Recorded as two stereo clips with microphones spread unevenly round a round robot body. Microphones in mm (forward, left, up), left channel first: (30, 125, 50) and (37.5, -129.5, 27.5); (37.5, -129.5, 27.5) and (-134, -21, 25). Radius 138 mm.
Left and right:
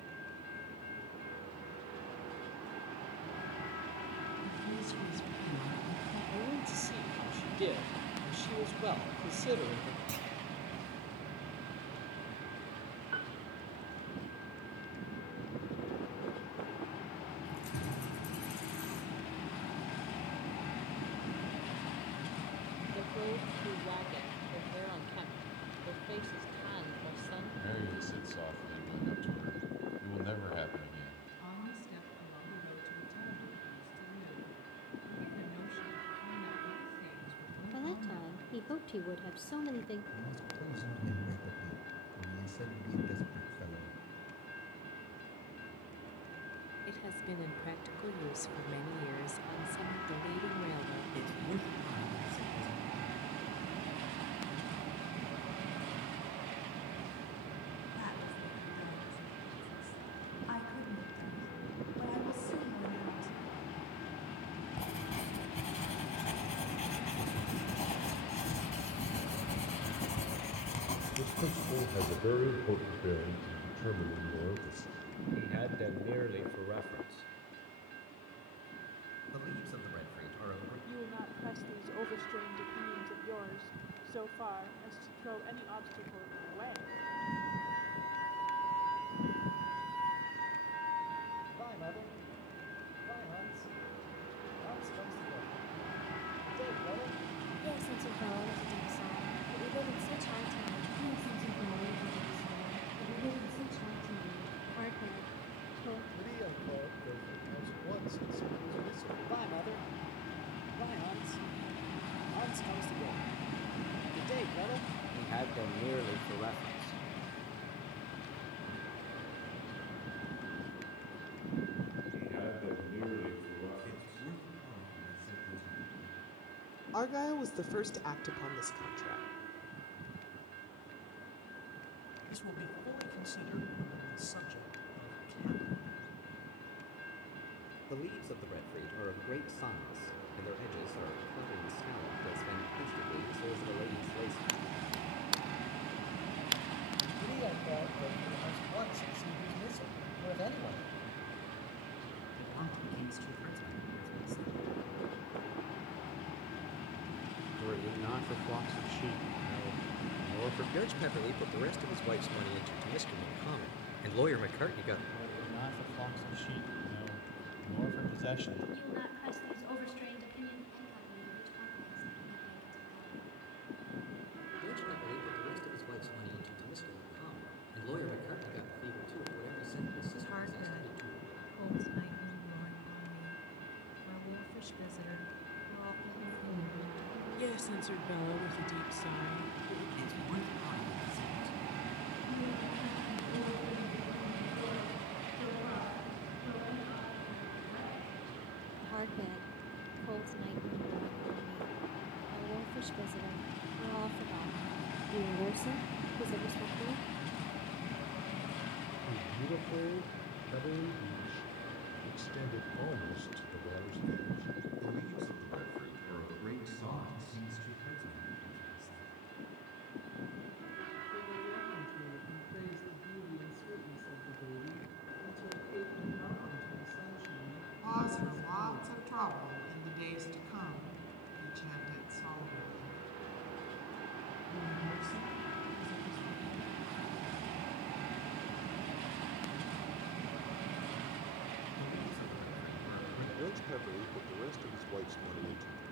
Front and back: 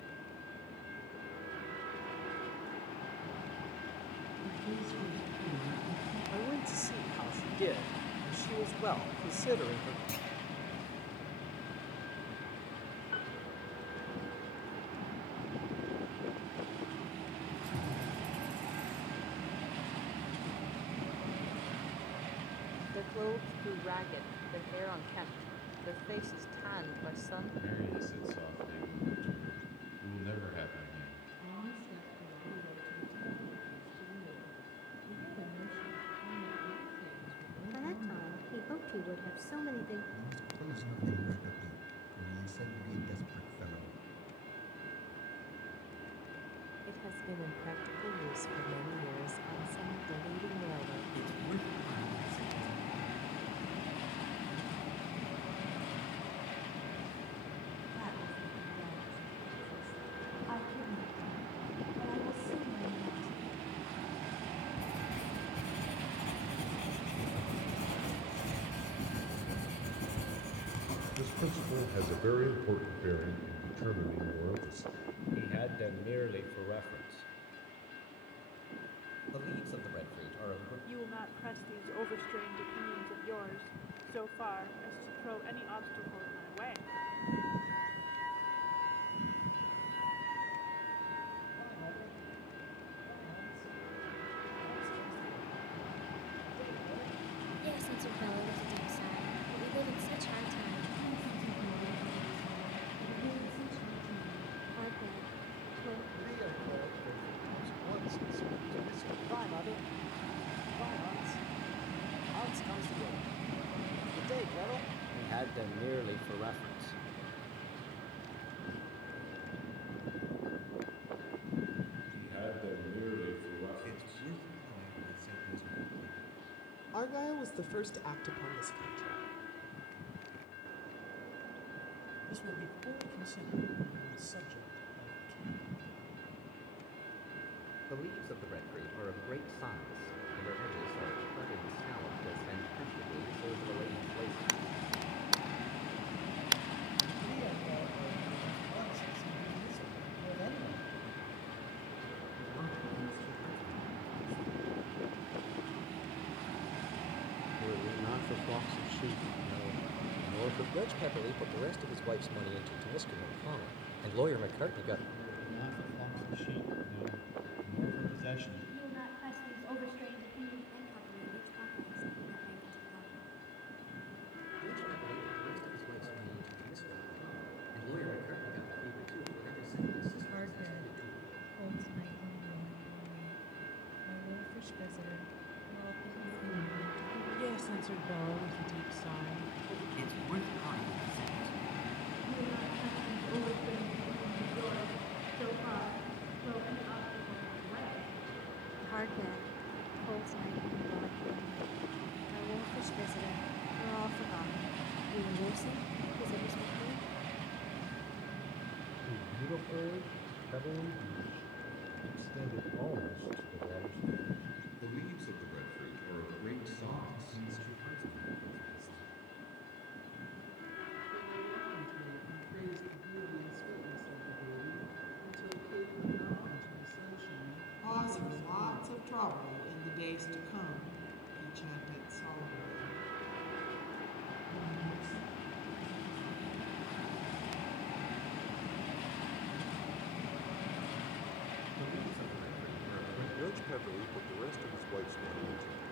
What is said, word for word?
I went to see how she did, and she was well, considering her. Their clothes grew ragged, their hair unkempt, their faces tanned by sun. Mary said softly, going up to her. It will never happen again. By that time, he hoped he would have so many things. He was close nothing rapidly, for he is said to be a desperate fellow. It has been in practical use for many years on some of the leading railroads. It's worthwhile, such as This principle has a very important bearing in determining your office. He had them merely for reference. The leaves of the breadfruit are over. You will not press these overstrained opinions of yours so far as to throw any obstacle in my way. Bye, Mother. Bye, Hans. Hans comes to work. Day, Mother. Yes, it's a fellow to do so. But we live in such high time. Leopold was once Bye, Mother. Bye, Hans. Hans comes to go. Good day, brother. He had them merely for reference. He had them merely for reference. Argyle was the first to act upon this contract. This will be fully considered on the subject. The leaves of the breadfruit are of great size, and their edges are cut and scalloped as fantastically as those of a lady's lace. Leo thought that he was once in some business with anyone. Were it not for flocks of sheep, no, nor for... Judge Pepperly put the rest of his wife's money into Mister O'Connell, and Lawyer McCartney got... Were it not for flocks of sheep, no, nor for possession. You will not press these overstrained opinions and calculate each compromise and not bank into the Judge Pepperly put the rest of his wife's money into Mister O'Connell, and Lawyer McCartney got the fever too for every cent Missus Hars has handed to him. Holds my own woman only, my wolfish visitor, all everything. Yes, answered Bella with a deep sigh. It's worthwhile, said Mister You will not press these overstrained opinions so far, so any obstacle in my way. Hard bed, cold night and black lonely. My wolfish visitor, we're all forgotten. You and Wilson, is it respectfully? A beautiful, pebbly beach extended almost to the water's edge. The leaves of the breadfruit are of great size. Causing lots of trouble in the days to come, he chanted solemnly. Judge Pepperly put the rest of his wife's money into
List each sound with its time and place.
4.4 s a woman speaking: 55° left, 3 m; by 6.2 s 75° left, 3 m
6.3 s a man speaking: 100° right, 1.1 m
10.1 s a clunk: 70° right, 3.5 m
13.1 s a piano: 50° right, 0.5 m
17.4 s keys jangling: 85° left, 5 m
22.9 s a woman speaking: 145° right, 1.1 m
27.6 s a man speaking: 25° left, 3 m
31.4 s a woman speaking: 75° left, 6.5 m
37.7 s a woman speaking: 35° left, 1.0 m
40.1 s a man speaking: 145° left, 2.5 m
46.9 s a woman speaking: 80° left, 0.9 m
51.1 s a man speaking: 30° right, 5 m
58.0 s a woman speaking: 60° left, 3 m
64.8 s writing: 30° left, 3.5 m
71.2 s a man speaking: 150° left, 1.4 m
75.3 s a man speaking: 55° right, 1.6 m
79.3 s a man speaking: 85° right, 2.5 m
80.9 s a woman speaking: 95° right, 0.9 m
86.9 s a flute: 135° right, 9 m
91.5 s a man speaking: 15° left, 2 m
97.6 s a woman speaking: 175° left, 1.6 m
101.0 s a woman speaking: 10° right, 5.5 m
104.7 s a woman speaking: 120° left, 0.9 m
106.2 s a man speaking: 145° left, 1.9 m
109.2 s a man speaking: 95° left, 0.8 m
115.1 s a man speaking: 155° left, 0.9 m
122.1 s a man speaking: 150° right, 9 m
123.8 s a man speaking: 170° right, 7 m
126.9 s a woman speaking: 20° left, 0.9 m
132.3 s a man speaking: 95° left, 2.5 m
137.9 s a man speaking: 50° left, 1.5 m
144.5 s a clap: 150° right, 1.1 m
147.2 s a man speaking: 25° left, 2.5 m
152.4 s a man speaking: 50° left, 4.5 m
157.6 s a man speaking: 170° right, 1.4 m
160.7 s a man speaking: 95° left, 1.0 m
165.1 s a man speaking: 25° left, 3 m
168.7 s a woman speaking: 65° left, 3.5 m
170.7 s a woman speaking: 110° right, 5 m
174.6 s a man speaking: 20° left, 6.5 m
180.2 s a woman speaking: 105° left, 1.8 m
186.0 s a woman speaking: 75° right, 6.5 m
187.4 s a woman speaking: 55° left, 1.5 m
190.0 s a man speaking: 115° right, 3.5 m
192.3 s a woman speaking: 135° right, 6 m
198.8 s a woman speaking: 90° right, 0.8 m
205.1 s a woman speaking: 5° left, 1.1 m
209.1 s a man speaking: 70° left, 1.0 m
214.8 s a man speaking: 65° right, 6 m
216.7 s a man speaking: 150° left, 4 m
221.1 s a woman speaking: 170° left, 6 m
227.8 s a woman speaking: 90° right, 5 m
234.5 s a woman speaking: straight ahead, 5.5 m
241.8 s a man speaking: 110° left, 6.5 m
243.4 s a man speaking: 85° right, 0.8 m